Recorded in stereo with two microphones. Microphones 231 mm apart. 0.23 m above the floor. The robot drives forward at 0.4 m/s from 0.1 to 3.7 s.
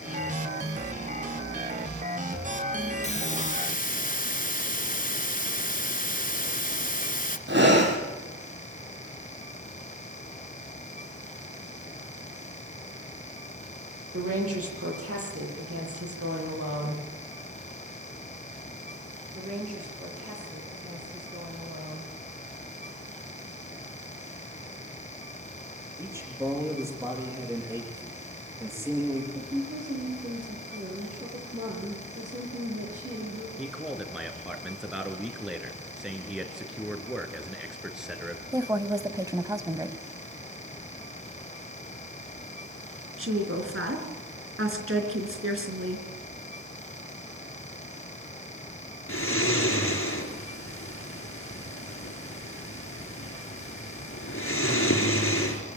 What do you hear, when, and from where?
3.0 s a hiss: 30° left (ahead or behind), 1.2 m; by 7.4 s 35° left (ahead or behind), 1.0 m
7.5 s breathing: 50° right (ahead or behind), 3.5 m
14.1 s a woman speaking: 80° right, 7 m
19.4 s a woman speaking: 30° right (ahead or behind), 5.5 m
26.0 s a man speaking: 10° right (ahead or behind), 6.5 m
29.4 s a woman speaking: 30° right (ahead or behind), 9 m
33.6 s a man speaking: 5° right (ahead or behind), 3 m
38.5 s a woman speaking: 15° right (ahead or behind), 1.1 m
43.2 s a woman speaking: 65° right (ahead or behind), 4 m
49.1 s snoring: 65° left (ahead or behind), 4 m